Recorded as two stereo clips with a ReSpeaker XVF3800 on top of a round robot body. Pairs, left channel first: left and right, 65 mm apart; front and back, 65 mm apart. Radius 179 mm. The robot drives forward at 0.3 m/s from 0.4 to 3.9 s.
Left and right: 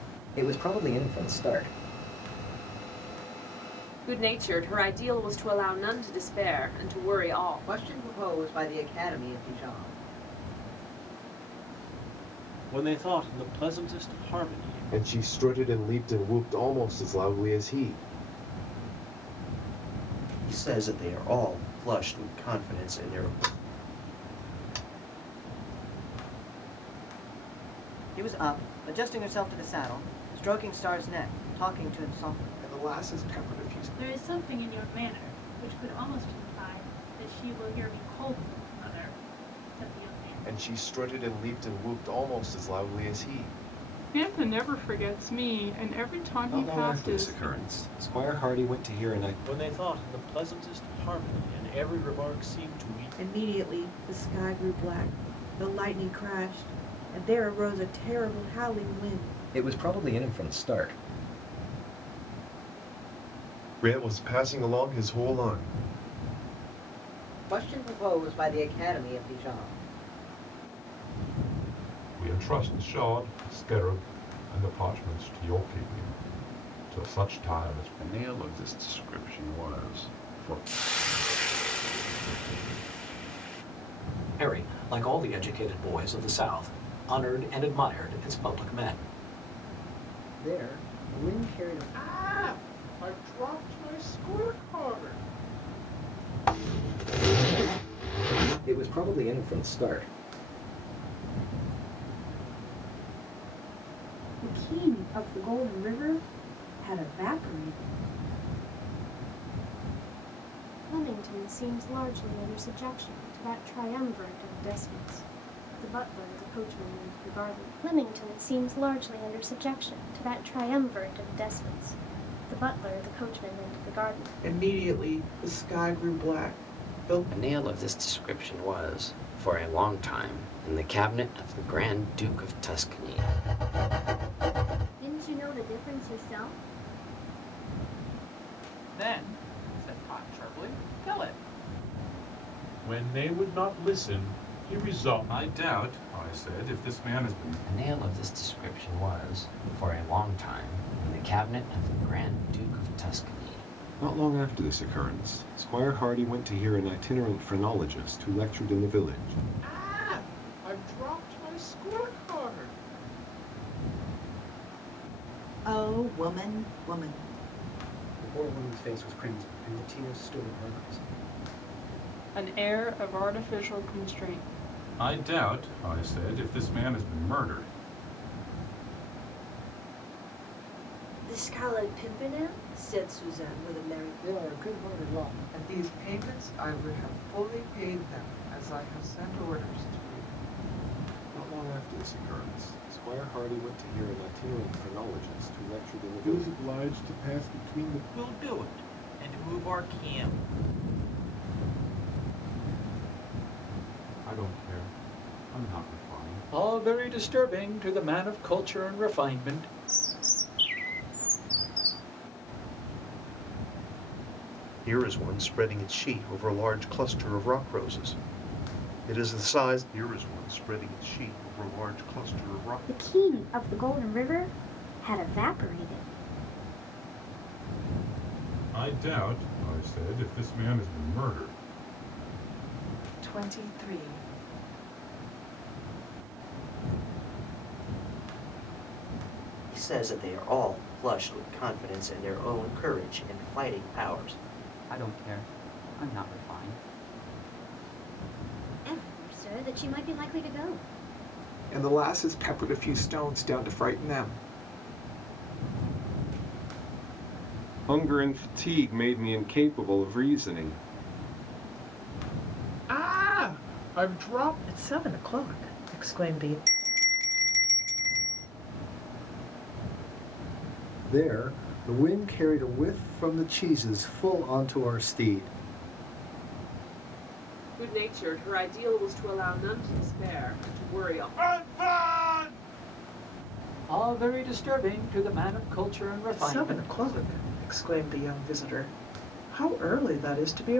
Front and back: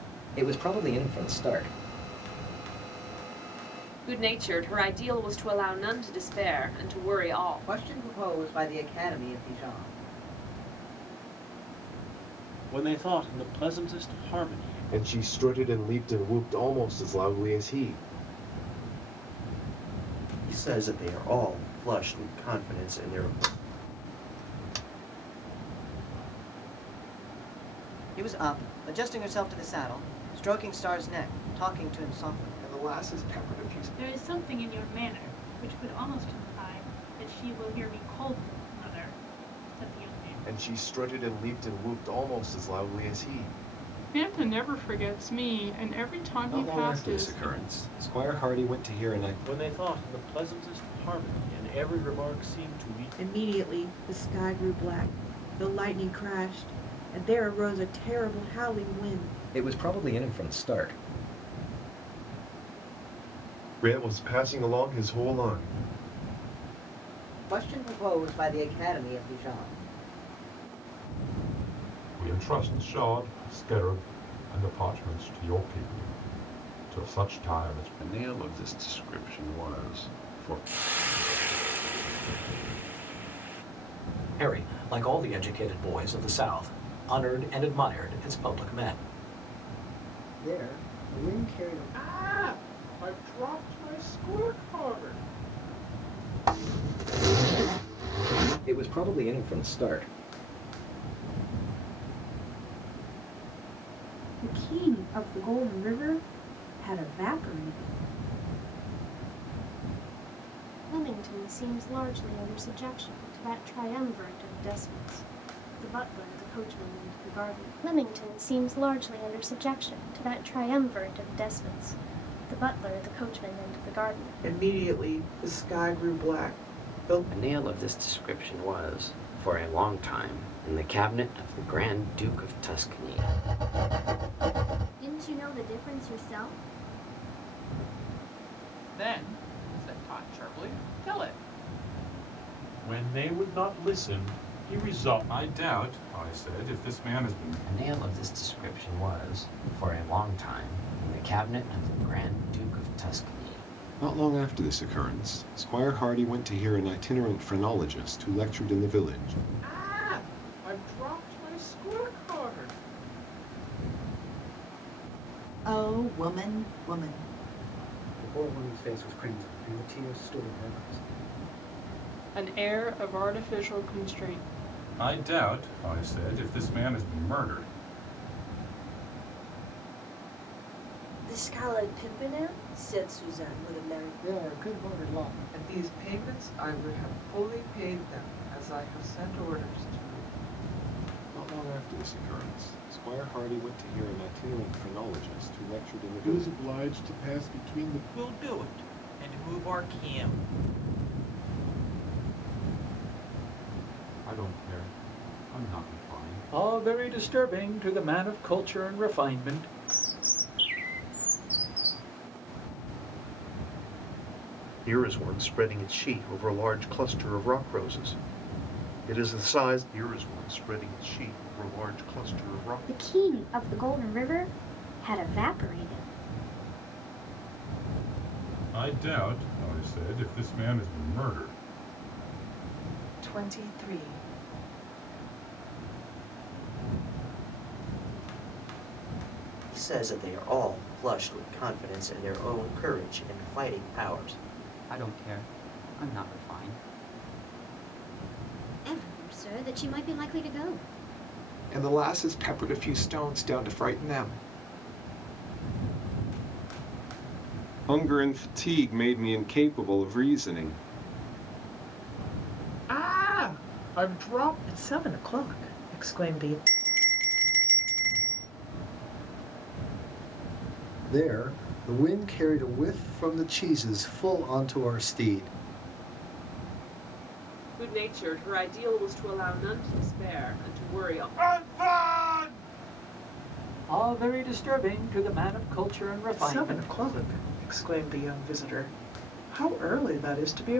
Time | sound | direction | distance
0.4 | a man speaking | 80° left | 1.1 m
4.1 | a woman speaking | 115° left | 1.1 m
7.7 | a man speaking | 155° right | 1.3 m
12.7 | a man speaking | 130° right | 1.1 m
14.9 | a man speaking | 120° left | 2 m
20.5 | a man speaking | 165° left | 1.5 m
23.4 | a sliding door | 145° right | 0.8 m
28.2 | a man speaking | 95° left | 0.9 m
32.6 | a woman speaking | straight behind | 2.0 m
34.0 | a woman speaking | 135° right | 1.8 m
40.5 | a man speaking | 170° left | 1.7 m
44.1 | a woman speaking | 75° left | 0.9 m
46.5 | a man speaking | 140° left | 1.3 m
49.5 | a man speaking | 160° left | 1.2 m
53.2 | a woman speaking | 90° right | 1.2 m
59.5 | a man speaking | 50° right | 1.0 m
63.8 | a man speaking | 170° left | 1.2 m
67.5 | a man speaking | straight behind | 1.4 m
72.2 | a man speaking | 160° left | 2.5 m
78.0 | a man speaking | 65° right | 1.0 m
80.7 | a hiss | 150° left | 0.7 m
84.4 | a man speaking | 145° left | 1.9 m
90.4 | a man speaking | 75° left | 1.0 m
91.9 | a woman speaking | 150° left | 1.1 m
96.5 | a zipper | 160° left | 0.6 m
98.7 | a man speaking | 120° right | 1.1 m
104.4 | a woman speaking | 135° right | 1.2 m
110.9 | a woman speaking | 110° left | 1.2 m
117.8 | a woman speaking | 125° right | 0.9 m
124.4 | a woman speaking | 160° left | 2.5 m
127.3 | a man speaking | 175° left | 1.0 m
133.2 | writing | straight behind | 0.7 m
135.0 | a woman speaking | 110° left | 1.5 m
138.9 | a woman speaking | 95° left | 0.9 m
142.8 | a man speaking | 170° right | 1.9 m
145.3 | a man speaking | 145° left | 2.5 m
147.7 | a man speaking | 155° left | 2.5 m
154.0 | a man speaking | 95° right | 0.9 m
159.6 | a woman speaking | 170° right | 1.3 m
165.7 | a woman speaking | 130° right | 1.5 m
168.2 | a man speaking | 155° left | 1.3 m
172.3 | a woman speaking | 125° left | 1.0 m
175.0 | a man speaking | 150° right | 1.8 m
181.2 | a woman speaking | 165° right | 1.6 m
184.2 | a man speaking | 130° right | 1.1 m
185.5 | a woman speaking | 140° left | 1.5 m
191.3 | a man speaking | 125° right | 1.1 m
196.2 | a man speaking | 115° right | 1.0 m
198.1 | a man speaking | 110° left | 1.1 m
204.3 | a man speaking | 145° right | 1.8 m
206.5 | a man speaking | 165° right | 1.1 m
209.9 | a bird | 140° left | 0.7 m
214.9 | a man speaking | 165° left | 0.9 m
219.9 | a man speaking | 125° left | 1.0 m
222.9 | a woman speaking | 115° left | 1.2 m
228.7 | a man speaking | 130° right | 1.8 m
233.2 | a woman speaking | 140° left | 1.8 m
239.7 | a man speaking | 150° left | 1.7 m
244.9 | a man speaking | 110° left | 1.0 m
248.8 | a woman speaking | 90° right | 1.2 m
251.7 | a woman speaking | 110° left | 1.1 m
257.9 | a man speaking | 95° right | 0.8 m
262.9 | a woman speaking | 45° right | 1.0 m
264.7 | a woman speaking | 60° right | 1.0 m
266.7 | a bell | 120° right | 0.9 m
271.1 | a man speaking | 90° left | 0.9 m
277.8 | a woman speaking | 130° left | 2 m
281.4 | a shout | 145° left | 2.5 m
283.9 | a man speaking | 160° right | 1.8 m
286.3 | a woman speaking | 130° left | 1.8 m